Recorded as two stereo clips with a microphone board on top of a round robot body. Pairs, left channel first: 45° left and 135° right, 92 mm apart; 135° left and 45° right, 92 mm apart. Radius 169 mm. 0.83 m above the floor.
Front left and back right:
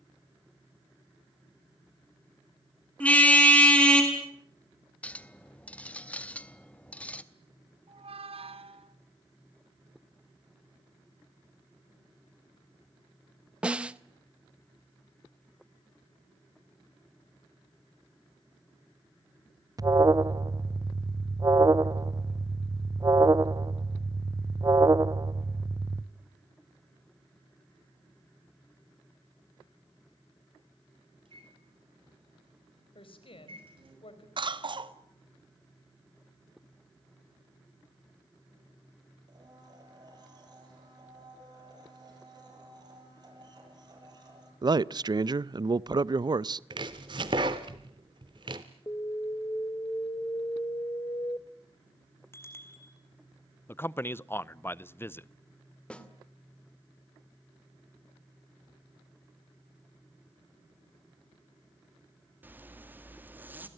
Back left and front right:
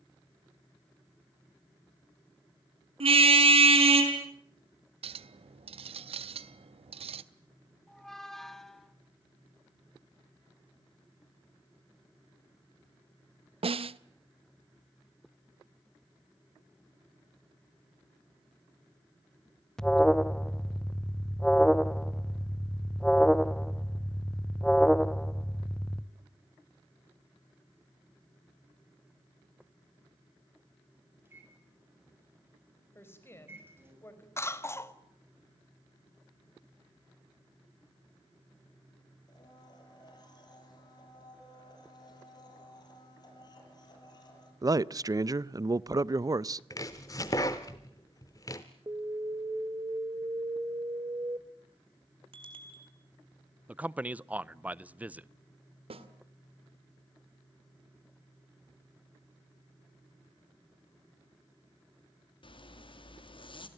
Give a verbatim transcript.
Light, stranger, and we'll put up your horse. The company is honored by this visit.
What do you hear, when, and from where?
3.0 s a car horn: 30° right, 5 m; by 4.1 s 35° right, 4.5 m
5.0 s a clink: 30° right, 0.7 m
7.9 s a squeak: 140° right, 1.6 m
13.6 s a snare drum: 55° right, 0.7 m
19.8 s an alarm: 145° right, 1.0 m
31.2 s a microwave: 110° right, 6.5 m
33.0 s a woman speaking: 70° left, 4.5 m
34.4 s a cough: 165° right, 1.9 m
39.3 s a blender: straight behind, 7 m
44.6 s a man speaking: 95° right, 0.7 m
46.7 s chopping: 170° right, 0.6 m
48.9 s an alarm: 5° right, 2 m
52.3 s a bicycle bell: 20° right, 5 m
53.7 s a man speaking: 10° left, 0.8 m
55.9 s a snare drum: 35° right, 2 m
62.4 s a zipper: 155° left, 2.5 m